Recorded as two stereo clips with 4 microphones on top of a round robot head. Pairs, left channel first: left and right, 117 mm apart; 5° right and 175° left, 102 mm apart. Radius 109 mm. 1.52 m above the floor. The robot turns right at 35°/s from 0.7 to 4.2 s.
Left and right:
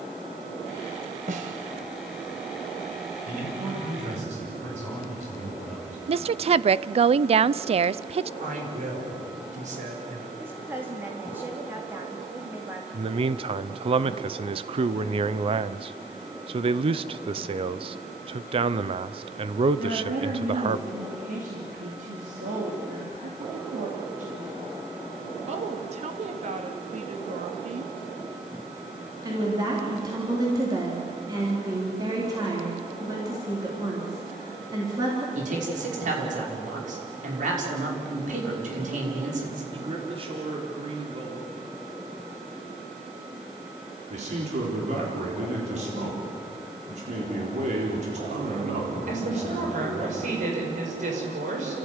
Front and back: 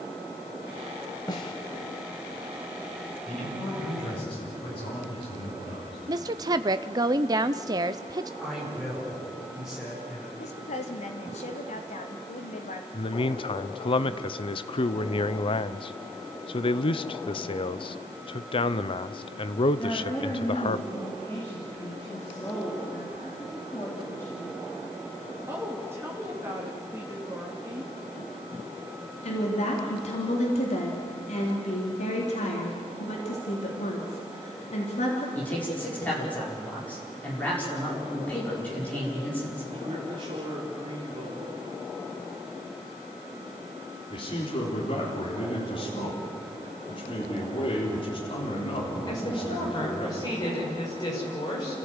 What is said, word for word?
Mister Tebrick, going downstairs, pitched. "I'm will," he said, and he supposed and then Joe got down and pulled Midbar. In the meantime Telemachus and his crew were nearing land. So they loosed the sails, took down the mast, and rowed the ship into the harbor. "Oh, tell me about it," pleaded Dorothy. And with that he tumbled into bed, and being very tired, he went to sleep at once, and slept. He takes the six tablets out of the box, and wraps them up in the paper which contained the incense. He gripped the shoulder of the ring below. They seem to have evaporated into smoke, which may be a way which is common enough. As the stormer proceeded in his discourse,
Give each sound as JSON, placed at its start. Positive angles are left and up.
{"t": 1.3, "sound": "a snare drum", "azimuth_deg": -70, "distance_m": 1.7}
{"t": 3.3, "sound": "a man speaking", "azimuth_deg": -90, "distance_m": 8.0}
{"t": 6.1, "sound": "a woman speaking", "azimuth_deg": -125, "distance_m": 0.6}
{"t": 8.4, "sound": "a man speaking", "azimuth_deg": -100, "distance_m": 5.5}
{"t": 10.4, "sound": "a woman speaking", "azimuth_deg": -15, "distance_m": 2.5}
{"t": 12.9, "sound": "a man speaking", "azimuth_deg": -45, "distance_m": 0.7}
{"t": 19.8, "sound": "a woman speaking", "azimuth_deg": -80, "distance_m": 2.5}
{"t": 25.5, "sound": "a woman speaking", "azimuth_deg": -115, "distance_m": 3.0}
{"t": 29.2, "sound": "a woman speaking", "azimuth_deg": -25, "distance_m": 3.5}
{"t": 35.4, "sound": "a man speaking", "azimuth_deg": -85, "distance_m": 6.0}
{"t": 39.7, "sound": "a man speaking", "azimuth_deg": -130, "distance_m": 3.5}
{"t": 44.1, "sound": "a man speaking", "azimuth_deg": -55, "distance_m": 4.0}
{"t": 49.1, "sound": "a woman speaking", "azimuth_deg": -65, "distance_m": 6.5}